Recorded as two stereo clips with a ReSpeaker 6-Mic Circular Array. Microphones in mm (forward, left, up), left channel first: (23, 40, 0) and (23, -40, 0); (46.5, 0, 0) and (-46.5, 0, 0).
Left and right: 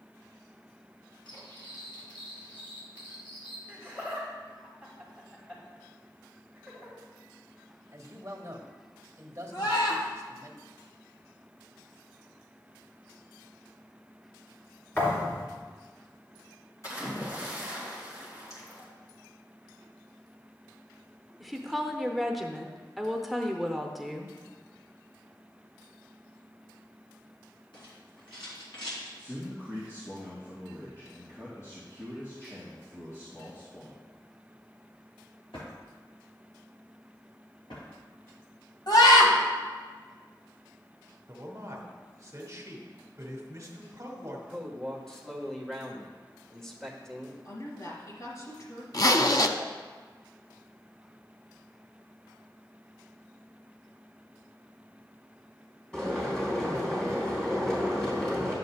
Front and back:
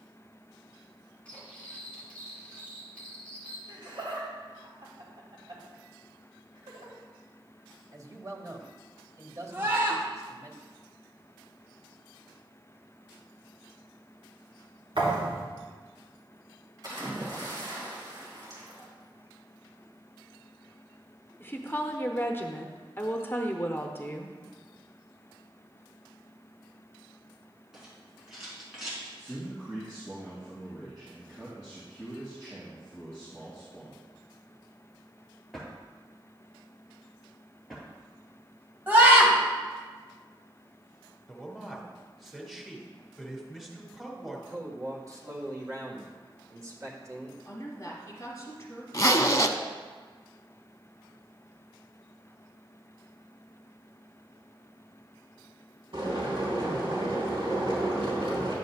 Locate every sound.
1.2 s cutlery clinking: 75° left, 3 m
3.7 s laughter: 165° left, 2.5 m
7.9 s a man speaking: 135° right, 1.3 m
9.5 s a scream: 115° left, 2 m
14.9 s a thud: 155° left, 3 m
16.8 s a splash: 135° left, 3 m
21.4 s a woman speaking: straight ahead, 0.8 m
27.7 s a rattle: 95° left, 4 m
29.2 s a man speaking: 140° left, 3 m
35.5 s a drawer: 90° left, 3 m
38.9 s a scream: 110° left, 2.5 m
41.3 s a man speaking: 95° right, 1.4 m
44.5 s a man speaking: 170° left, 1.6 m
47.5 s a woman speaking: 50° left, 3.5 m
48.9 s a zipper: 50° left, 0.6 m
55.9 s boiling: 165° left, 4 m